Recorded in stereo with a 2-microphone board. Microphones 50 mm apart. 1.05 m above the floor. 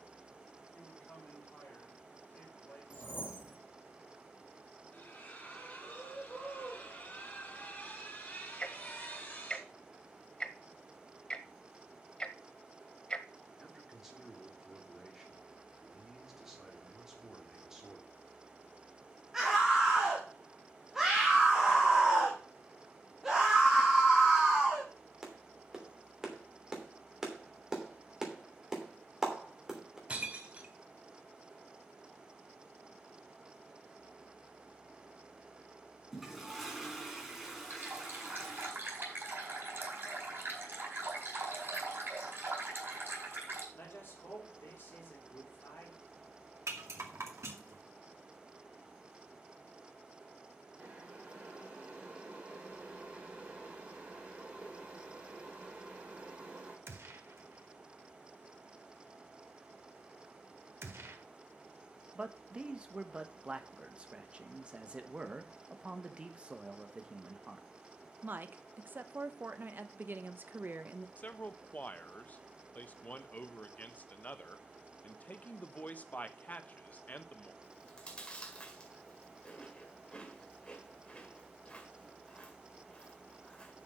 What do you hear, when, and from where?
0.8 s a man speaking: 30° left (ahead or behind), 4.5 m
2.9 s a whoosh: 45° left (ahead or behind), 1.9 m
4.9 s a splash: 30° left (ahead or behind), 5.5 m
8.6 s ticking: 20° left (ahead or behind), 1.0 m
13.6 s a man speaking: 5° right (ahead or behind), 3 m
19.3 s a scream: 5° right (ahead or behind), 1.9 m
25.2 s a clap: 10° right (ahead or behind), 3 m
30.1 s breaking glass: 30° right (ahead or behind), 2.5 m
36.1 s a toilet flushing: 5° right (ahead or behind), 3 m
37.7 s a running tap: 50° right (ahead or behind), 5 m
43.8 s a man speaking: 50° left (ahead or behind), 3.5 m
46.7 s a rattle: 75° right (ahead or behind), 2 m
50.8 s boiling: 30° right (ahead or behind), 3.5 m
56.9 s a gunshot: 60° right (ahead or behind), 1.4 m
62.1 s a man speaking: 20° right (ahead or behind), 1.2 m
68.2 s a woman speaking: 45° right (ahead or behind), 0.9 m
71.2 s a man speaking: 30° left (ahead or behind), 0.9 m
77.6 s chewing: 20° left (ahead or behind), 1.8 m